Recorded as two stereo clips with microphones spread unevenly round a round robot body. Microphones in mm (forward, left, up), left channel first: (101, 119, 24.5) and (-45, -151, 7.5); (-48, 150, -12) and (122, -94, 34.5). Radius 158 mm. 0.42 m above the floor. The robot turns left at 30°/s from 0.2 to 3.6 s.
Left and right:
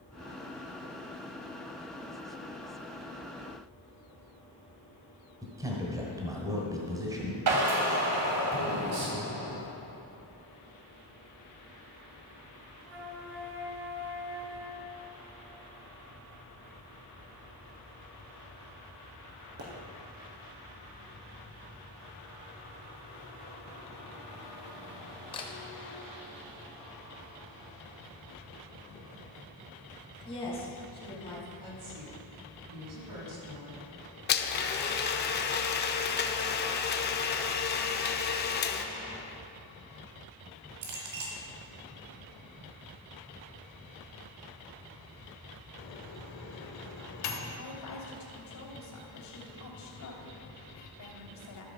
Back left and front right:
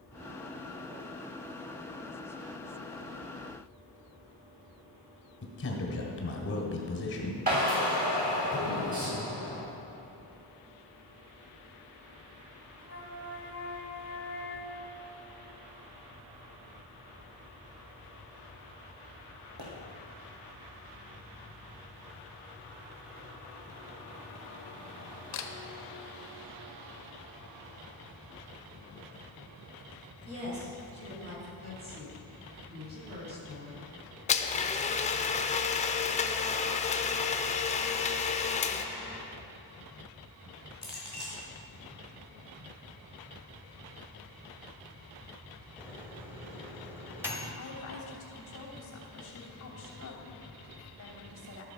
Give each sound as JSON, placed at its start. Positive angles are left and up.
{"t": 5.4, "sound": "a man speaking", "azimuth_deg": 165, "distance_m": 1.5}
{"t": 7.5, "sound": "a drill", "azimuth_deg": -120, "distance_m": 3.0}
{"t": 12.8, "sound": "a flute", "azimuth_deg": -115, "distance_m": 1.6}
{"t": 19.6, "sound": "a pop", "azimuth_deg": -75, "distance_m": 3.5}
{"t": 25.3, "sound": "a camera shutter", "azimuth_deg": 135, "distance_m": 0.9}
{"t": 30.2, "sound": "a woman speaking", "azimuth_deg": -10, "distance_m": 4.0}
{"t": 31.6, "sound": "a woman speaking", "azimuth_deg": -120, "distance_m": 3.0}
{"t": 34.3, "sound": "a blender", "azimuth_deg": 95, "distance_m": 0.6}
{"t": 40.8, "sound": "a clink", "azimuth_deg": -145, "distance_m": 2.5}
{"t": 45.8, "sound": "a microwave", "azimuth_deg": 30, "distance_m": 1.3}
{"t": 47.6, "sound": "a woman speaking", "azimuth_deg": 90, "distance_m": 2.5}